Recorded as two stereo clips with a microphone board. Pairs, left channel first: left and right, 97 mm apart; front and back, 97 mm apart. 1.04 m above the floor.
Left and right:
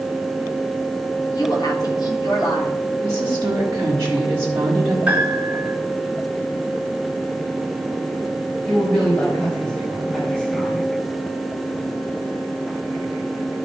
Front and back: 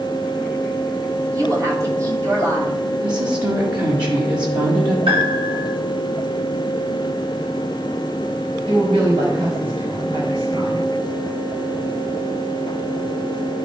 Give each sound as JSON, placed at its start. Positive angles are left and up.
{"t": 1.3, "sound": "a woman speaking", "azimuth_deg": 130, "distance_m": 3.5}
{"t": 3.0, "sound": "a woman speaking", "azimuth_deg": -145, "distance_m": 1.7}
{"t": 5.1, "sound": "a piano", "azimuth_deg": -165, "distance_m": 2.5}
{"t": 8.7, "sound": "a woman speaking", "azimuth_deg": 165, "distance_m": 4.5}